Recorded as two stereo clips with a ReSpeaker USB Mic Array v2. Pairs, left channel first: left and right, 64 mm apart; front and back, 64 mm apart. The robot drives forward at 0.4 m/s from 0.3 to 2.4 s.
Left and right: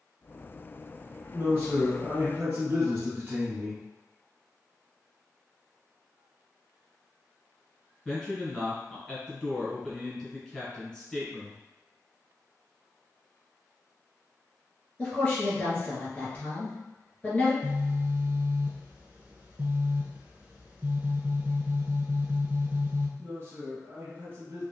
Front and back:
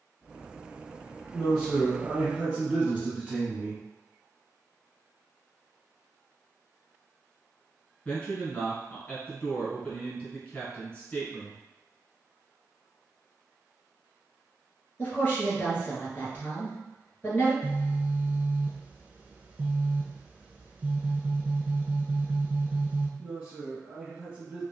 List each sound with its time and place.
1.3 s a man speaking: 75° right, 1.1 m; by 3.8 s 125° right, 1.1 m
8.1 s a man speaking: 35° left, 1.1 m
15.0 s a woman speaking: 40° left, 2.0 m
17.6 s a phone buzzing: 135° right, 0.5 m
23.2 s a man speaking: 130° right, 1.7 m